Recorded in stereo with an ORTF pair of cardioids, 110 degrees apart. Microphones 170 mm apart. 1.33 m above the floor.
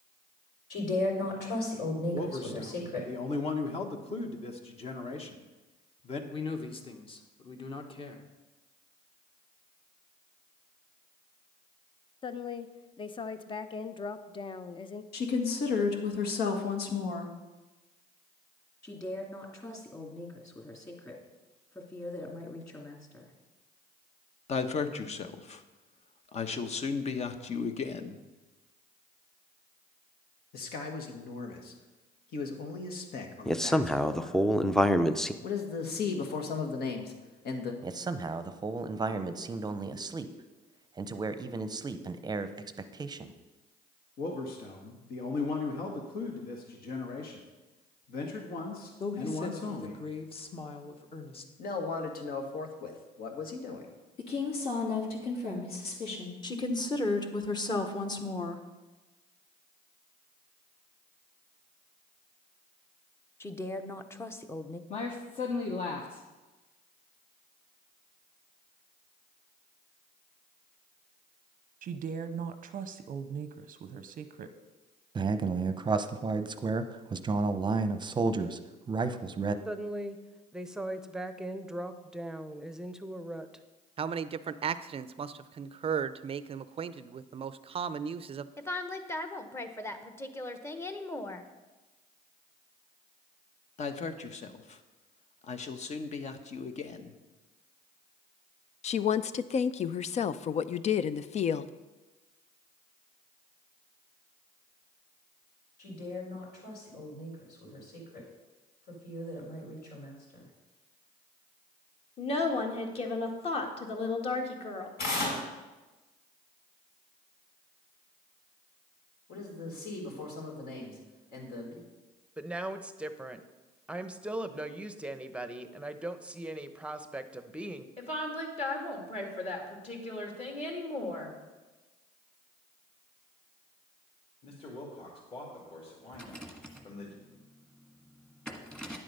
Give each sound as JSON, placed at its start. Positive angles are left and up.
{"t": 0.7, "sound": "a woman speaking", "azimuth_deg": 70, "distance_m": 4.0}
{"t": 2.1, "sound": "a man speaking", "azimuth_deg": 35, "distance_m": 1.4}
{"t": 6.3, "sound": "a man speaking", "azimuth_deg": 30, "distance_m": 1.4}
{"t": 12.2, "sound": "a woman speaking", "azimuth_deg": 30, "distance_m": 0.8}
{"t": 15.1, "sound": "a woman speaking", "azimuth_deg": 70, "distance_m": 1.7}
{"t": 18.8, "sound": "a woman speaking", "azimuth_deg": 20, "distance_m": 2.5}
{"t": 24.5, "sound": "a man speaking", "azimuth_deg": 40, "distance_m": 1.0}
{"t": 30.5, "sound": "a man speaking", "azimuth_deg": 65, "distance_m": 1.8}
{"t": 33.5, "sound": "a man speaking", "azimuth_deg": 5, "distance_m": 0.6}
{"t": 35.4, "sound": "a man speaking", "azimuth_deg": 70, "distance_m": 1.8}
{"t": 37.8, "sound": "a man speaking", "azimuth_deg": -25, "distance_m": 0.8}
{"t": 44.2, "sound": "a man speaking", "azimuth_deg": 65, "distance_m": 1.7}
{"t": 49.0, "sound": "a woman speaking", "azimuth_deg": 35, "distance_m": 1.4}
{"t": 51.6, "sound": "a man speaking", "azimuth_deg": 60, "distance_m": 1.9}
{"t": 54.2, "sound": "a woman speaking", "azimuth_deg": 65, "distance_m": 3.0}
{"t": 56.4, "sound": "a woman speaking", "azimuth_deg": 25, "distance_m": 1.3}
{"t": 63.4, "sound": "a woman speaking", "azimuth_deg": 15, "distance_m": 0.9}
{"t": 64.9, "sound": "a man speaking", "azimuth_deg": 45, "distance_m": 1.3}
{"t": 71.8, "sound": "a woman speaking", "azimuth_deg": -55, "distance_m": 0.7}
{"t": 75.2, "sound": "a man speaking", "azimuth_deg": -25, "distance_m": 0.8}
{"t": 79.7, "sound": "a woman speaking", "azimuth_deg": -5, "distance_m": 0.8}
{"t": 84.0, "sound": "a man speaking", "azimuth_deg": -35, "distance_m": 0.5}
{"t": 88.6, "sound": "a woman speaking", "azimuth_deg": 15, "distance_m": 1.1}
{"t": 93.8, "sound": "a man speaking", "azimuth_deg": 45, "distance_m": 1.1}
{"t": 98.8, "sound": "a woman speaking", "azimuth_deg": 40, "distance_m": 0.5}
{"t": 105.8, "sound": "a woman speaking", "azimuth_deg": 70, "distance_m": 4.5}
{"t": 112.2, "sound": "a woman speaking", "azimuth_deg": 35, "distance_m": 1.8}
{"t": 115.0, "sound": "tearing paper", "azimuth_deg": 70, "distance_m": 4.5}
{"t": 119.3, "sound": "a man speaking", "azimuth_deg": 65, "distance_m": 3.5}
{"t": 122.4, "sound": "a woman speaking", "azimuth_deg": -5, "distance_m": 0.8}
{"t": 128.0, "sound": "a woman speaking", "azimuth_deg": 40, "distance_m": 3.0}
{"t": 134.4, "sound": "a man speaking", "azimuth_deg": 40, "distance_m": 2.5}
{"t": 136.1, "sound": "a rattle", "azimuth_deg": 5, "distance_m": 1.5}